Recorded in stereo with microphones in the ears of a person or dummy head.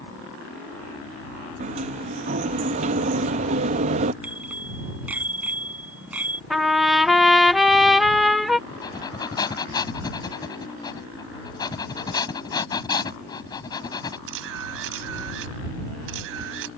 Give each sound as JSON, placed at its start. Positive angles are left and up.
{"t": 1.6, "sound": "a sliding door", "side_deg": -40}
{"t": 4.2, "sound": "a bicycle bell", "side_deg": -10}
{"t": 6.5, "sound": "a trumpet", "side_deg": 5}
{"t": 8.7, "sound": "breathing", "side_deg": 15}
{"t": 14.3, "sound": "a camera shutter", "side_deg": -70}